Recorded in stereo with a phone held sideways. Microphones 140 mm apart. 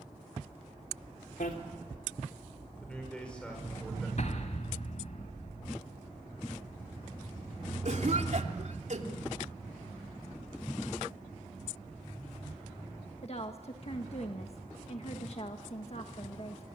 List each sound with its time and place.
1.4 s a bicycle bell: 75° left (ahead or behind), 3 m
2.8 s a man speaking: 5° left (ahead or behind), 5.5 m
4.2 s an explosion: 55° left (ahead or behind), 2.5 m
7.8 s a cough: 55° right (ahead or behind), 3 m
13.2 s a woman speaking: 45° left (ahead or behind), 1.5 m